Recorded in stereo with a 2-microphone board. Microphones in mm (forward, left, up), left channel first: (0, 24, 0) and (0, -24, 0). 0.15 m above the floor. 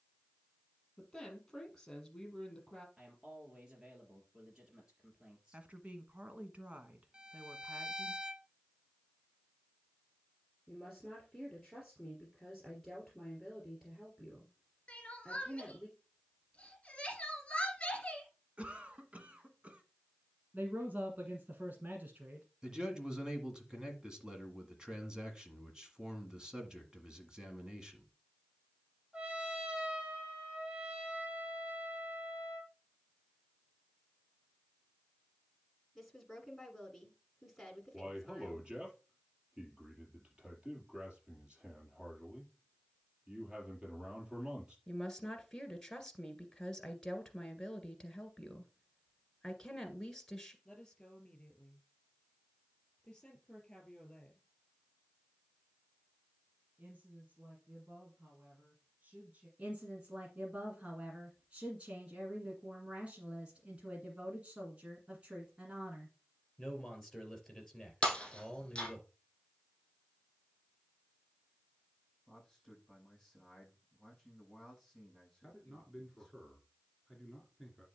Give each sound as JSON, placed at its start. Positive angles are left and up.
{"t": 1.0, "sound": "a woman speaking", "side_deg": 10, "distance_m": 4.0}
{"t": 3.0, "sound": "a man speaking", "side_deg": -15, "distance_m": 3.5}
{"t": 5.5, "sound": "a woman speaking", "side_deg": -30, "distance_m": 1.1}
{"t": 7.1, "sound": "a violin", "side_deg": -25, "distance_m": 0.7}
{"t": 10.7, "sound": "a woman speaking", "side_deg": -5, "distance_m": 3.0}
{"t": 14.9, "sound": "crying", "side_deg": 20, "distance_m": 2.0}
{"t": 18.6, "sound": "a cough", "side_deg": -30, "distance_m": 1.3}
{"t": 20.5, "sound": "a man speaking", "side_deg": -40, "distance_m": 1.3}
{"t": 22.6, "sound": "a man speaking", "side_deg": -15, "distance_m": 1.7}
{"t": 29.1, "sound": "a trumpet", "side_deg": -25, "distance_m": 4.0}
{"t": 36.0, "sound": "a woman speaking", "side_deg": 0, "distance_m": 1.9}
{"t": 37.9, "sound": "a man speaking", "side_deg": -20, "distance_m": 3.5}
{"t": 44.9, "sound": "a woman speaking", "side_deg": 10, "distance_m": 1.8}
{"t": 50.6, "sound": "a woman speaking", "side_deg": 15, "distance_m": 4.0}
{"t": 56.8, "sound": "a woman speaking", "side_deg": -40, "distance_m": 3.5}
{"t": 59.6, "sound": "a woman speaking", "side_deg": -30, "distance_m": 1.8}
{"t": 66.6, "sound": "a man speaking", "side_deg": 0, "distance_m": 3.0}
{"t": 68.0, "sound": "breaking glass", "side_deg": 15, "distance_m": 3.0}
{"t": 72.3, "sound": "a man speaking", "side_deg": 0, "distance_m": 7.0}
{"t": 75.4, "sound": "a man speaking", "side_deg": -10, "distance_m": 2.5}